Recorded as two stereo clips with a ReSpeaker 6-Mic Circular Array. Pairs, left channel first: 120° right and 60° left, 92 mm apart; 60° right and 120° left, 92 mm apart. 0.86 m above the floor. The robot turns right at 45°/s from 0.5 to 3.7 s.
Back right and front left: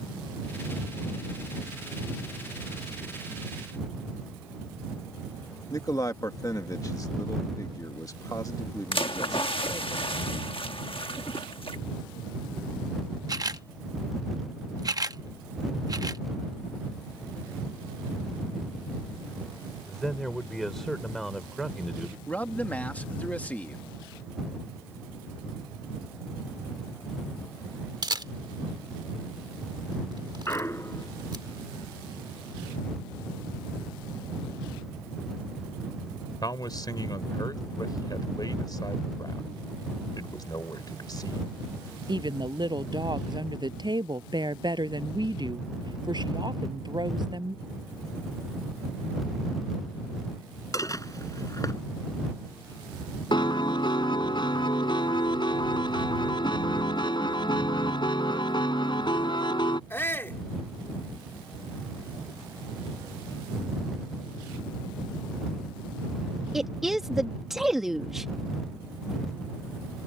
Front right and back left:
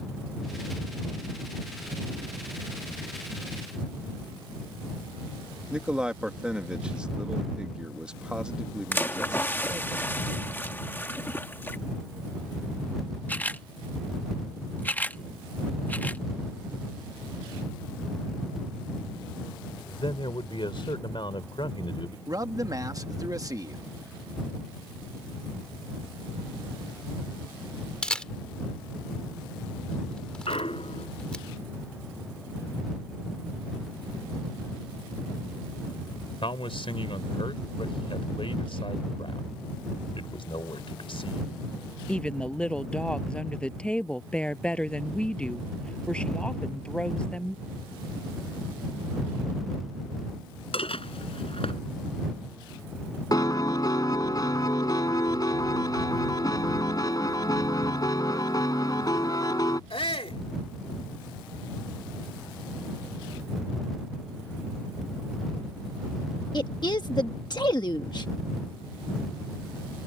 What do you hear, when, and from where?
5.7 s a man speaking: 160° right
8.9 s a splash: 125° right
13.3 s a camera shutter: 15° left
19.9 s a man speaking: 35° right
22.3 s a man speaking: 165° left
28.0 s a camera shutter: 20° left
30.5 s a clunk: 60° right
36.4 s a man speaking: 75° right
42.1 s a woman speaking: 20° left
50.7 s dishes clattering: 70° right
53.3 s a piano: 100° right
59.9 s a shout: 55° right
66.5 s a woman speaking: 25° right